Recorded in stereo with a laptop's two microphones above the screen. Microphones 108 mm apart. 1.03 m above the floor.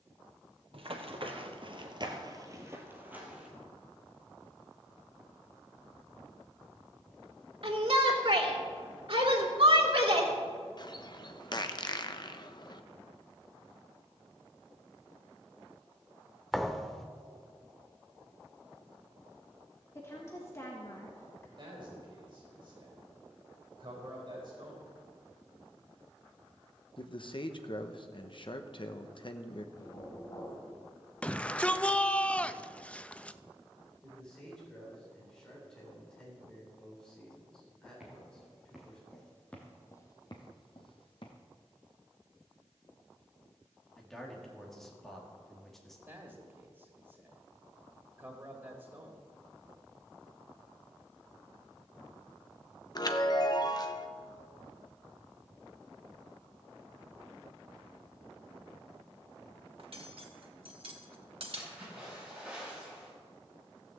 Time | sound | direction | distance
0.7 | running footsteps | 60° right (ahead or behind) | 2 m
7.6 | a shout | 65° right (ahead or behind) | 3 m
10.8 | a bird | 40° left (ahead or behind) | 0.6 m
16.5 | a thud | centre (ahead or behind) | 0.8 m
19.9 | a woman speaking | 25° left (ahead or behind) | 1.3 m
21.6 | a man speaking | 50° right (ahead or behind) | 4 m
27.0 | a man speaking | 50° left (ahead or behind) | 0.9 m
29.8 | knocking | 40° left (ahead or behind) | 4.5 m
31.2 | a shout | 10° left (ahead or behind) | 0.7 m
34.0 | a man speaking | 5° left (ahead or behind) | 4 m
38.0 | footsteps | 10° right (ahead or behind) | 4 m
44.0 | a man speaking | 5° left (ahead or behind) | 2 m
46.1 | a man speaking | 25° right (ahead or behind) | 1.9 m
53.0 | a chime | 40° left (ahead or behind) | 0.7 m
59.8 | cutlery clinking | 60° right (ahead or behind) | 1.8 m
61.6 | a splash | 10° right (ahead or behind) | 5.5 m